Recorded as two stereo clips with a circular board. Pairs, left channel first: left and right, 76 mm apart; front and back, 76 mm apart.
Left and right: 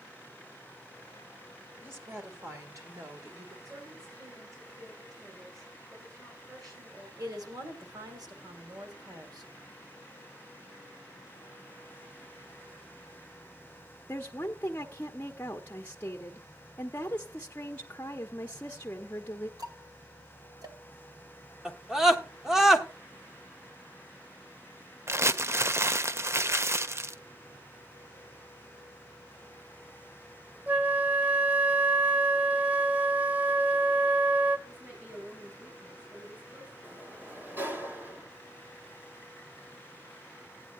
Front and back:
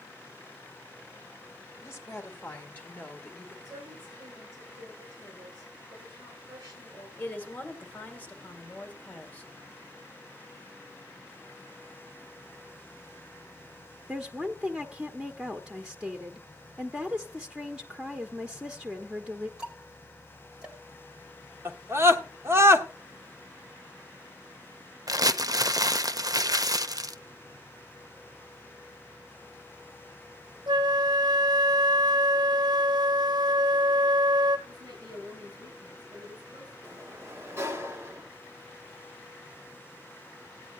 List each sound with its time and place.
1.8 s a woman speaking: 45° right, 1.9 m; by 3.5 s 80° right, 1.8 m
3.6 s a woman speaking: 135° right, 7.5 m
7.2 s a woman speaking: 65° right, 2 m
14.1 s a woman speaking: 110° left, 0.9 m
19.6 s ticking: 100° right, 2 m
21.6 s a scream: 170° right, 1.1 m
25.1 s crumpling: 145° right, 0.5 m
30.7 s a flute: 160° right, 0.8 m
34.7 s a woman speaking: 150° right, 8 m
36.8 s a sliding door: 140° right, 1.5 m